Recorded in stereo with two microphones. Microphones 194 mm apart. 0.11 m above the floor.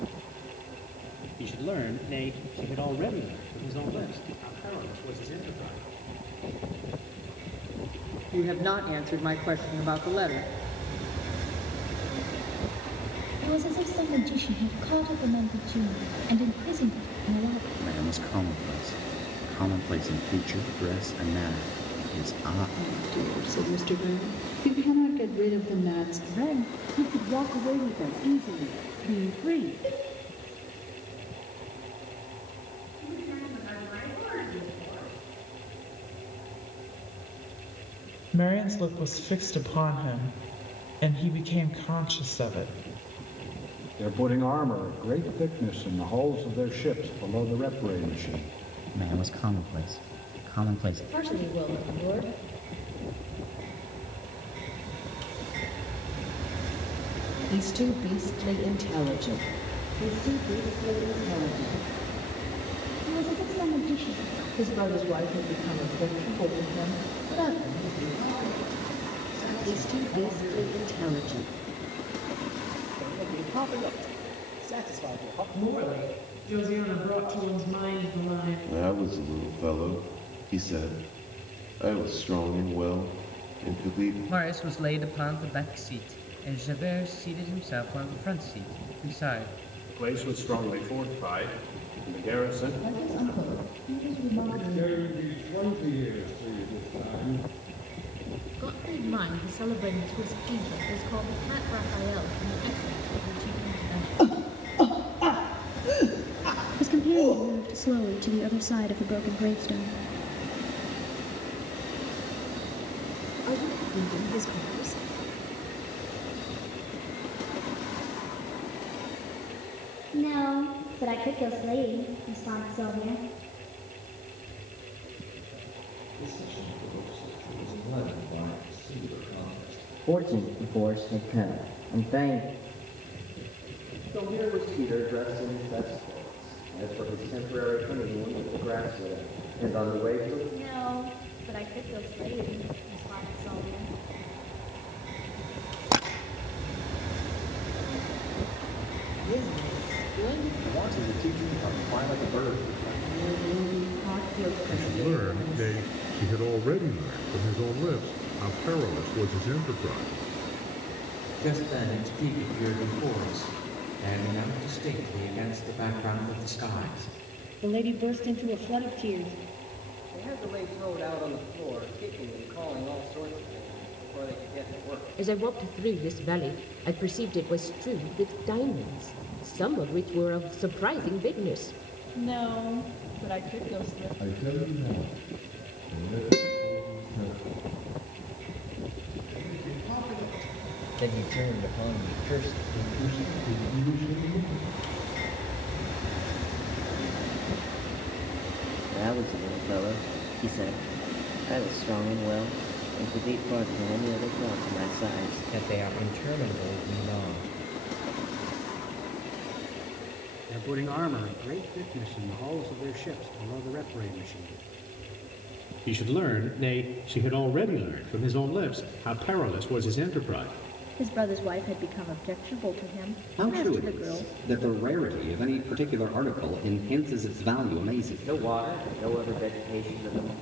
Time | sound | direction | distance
1.4 | a man speaking | 30° left (ahead or behind) | 1.5 m
8.3 | a woman speaking | 20° right (ahead or behind) | 1.6 m
13.4 | a woman speaking | 60° right (ahead or behind) | 3 m
17.8 | a man speaking | centre (ahead or behind) | 1.3 m
22.8 | a woman speaking | 55° left (ahead or behind) | 3 m
26.3 | a woman speaking | 10° left (ahead or behind) | 1.3 m
29.8 | a cowbell | 70° left (ahead or behind) | 7.5 m
33.0 | a woman speaking | 85° left | 9.5 m
38.3 | a woman speaking | 35° left (ahead or behind) | 1.5 m
44.0 | a man speaking | 5° left (ahead or behind) | 3 m
49.0 | a man speaking | 25° right (ahead or behind) | 1.1 m
51.1 | a woman speaking | 65° left (ahead or behind) | 4 m
57.5 | a woman speaking | centre (ahead or behind) | 3.5 m
60.0 | a woman speaking | centre (ahead or behind) | 7 m
63.1 | a woman speaking | centre (ahead or behind) | 8.5 m
64.6 | a woman speaking | 25° left (ahead or behind) | 6 m
67.6 | a man speaking | 75° left (ahead or behind) | 5 m
69.7 | a woman speaking | 5° right (ahead or behind) | 1.1 m
73.0 | a man speaking | 20° right (ahead or behind) | 5.5 m
75.5 | a woman speaking | 75° left (ahead or behind) | 6 m
78.7 | a man speaking | 5° right (ahead or behind) | 3 m
84.3 | a man speaking | 10° left (ahead or behind) | 1.2 m
89.9 | a man speaking | 25° left (ahead or behind) | 5.5 m
92.8 | a woman speaking | 65° left (ahead or behind) | 4 m
94.5 | a man speaking | 65° left (ahead or behind) | 5 m
98.6 | a woman speaking | 25° right (ahead or behind) | 1.8 m
104.2 | a shout | 35° left (ahead or behind) | 2 m
106.8 | a woman speaking | 15° left (ahead or behind) | 1.2 m
113.5 | a woman speaking | 35° left (ahead or behind) | 1.2 m
120.1 | a woman speaking | 35° left (ahead or behind) | 4.5 m
126.2 | a man speaking | 75° left (ahead or behind) | 10 m
130.1 | a man speaking | 15° left (ahead or behind) | 3 m
134.1 | a man speaking | centre (ahead or behind) | 8 m
140.5 | a woman speaking | 5° left (ahead or behind) | 7 m
145.9 | tapping | 20° right (ahead or behind) | 1.9 m
149.2 | a woman speaking | 60° left (ahead or behind) | 3 m
150.6 | a man speaking | 50° left (ahead or behind) | 4.5 m
153.0 | a woman speaking | 10° left (ahead or behind) | 8.5 m
154.7 | a man speaking | 10° right (ahead or behind) | 1.3 m
161.4 | a man speaking | 65° left (ahead or behind) | 6.5 m
167.6 | a woman speaking | 35° right (ahead or behind) | 2.5 m
170.1 | a man speaking | 10° left (ahead or behind) | 9.5 m
175.2 | a woman speaking | 20° left (ahead or behind) | 1.1 m
182.2 | a woman speaking | 25° left (ahead or behind) | 2.5 m
184.2 | a man speaking | 70° left (ahead or behind) | 4 m
186.3 | a guitar | 65° right (ahead or behind) | 1.1 m
189.3 | a man speaking | 75° left (ahead or behind) | 6 m
191.0 | a man speaking | 45° left (ahead or behind) | 1.8 m
192.7 | a man speaking | 70° left (ahead or behind) | 8.5 m
198.9 | a man speaking | 10° right (ahead or behind) | 2 m
205.5 | a man speaking | 50° left (ahead or behind) | 1.8 m
210.5 | a man speaking | 5° right (ahead or behind) | 1.8 m
215.9 | a man speaking | 30° left (ahead or behind) | 1.7 m
221.0 | a woman speaking | 10° right (ahead or behind) | 1.7 m
223.4 | a man speaking | 35° right (ahead or behind) | 2.5 m
228.2 | a man speaking | 15° right (ahead or behind) | 5.5 m